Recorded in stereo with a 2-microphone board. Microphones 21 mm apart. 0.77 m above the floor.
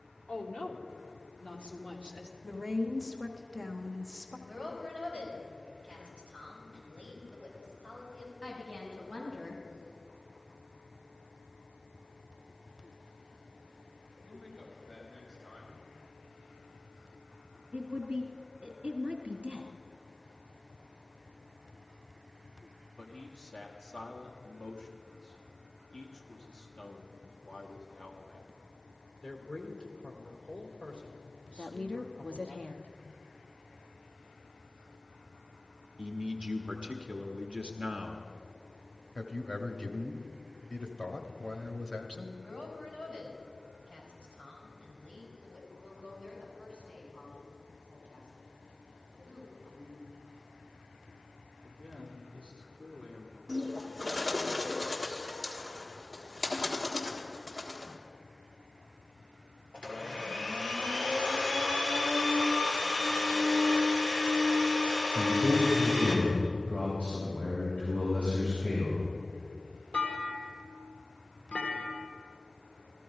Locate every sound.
0.3 s a woman speaking: 65° left (ahead or behind), 2 m; by 2.3 s 55° left (ahead or behind), 2 m
2.4 s a woman speaking: 25° right (ahead or behind), 1.2 m
4.5 s a woman speaking: 75° left (ahead or behind), 5 m
8.4 s a woman speaking: 55° left (ahead or behind), 5 m
14.2 s a man speaking: 45° left (ahead or behind), 4.5 m
17.7 s a woman speaking: 55° right (ahead or behind), 1.4 m
23.0 s a man speaking: 60° left (ahead or behind), 1.3 m
29.2 s a man speaking: 70° left (ahead or behind), 2.5 m
31.6 s a woman speaking: 60° left (ahead or behind), 0.8 m
36.0 s a man speaking: 45° right (ahead or behind), 1.0 m
39.1 s a man speaking: 45° left (ahead or behind), 1.3 m
42.4 s a woman speaking: 70° left (ahead or behind), 5 m
45.8 s a woman speaking: 80° left, 6.5 m
51.6 s a man speaking: 70° left (ahead or behind), 2 m
53.5 s a bird: 5° left (ahead or behind), 1.5 m
59.7 s a blender: 55° left (ahead or behind), 3 m
65.2 s a man speaking: 80° left, 3 m
69.9 s a clunk: 70° left (ahead or behind), 1.7 m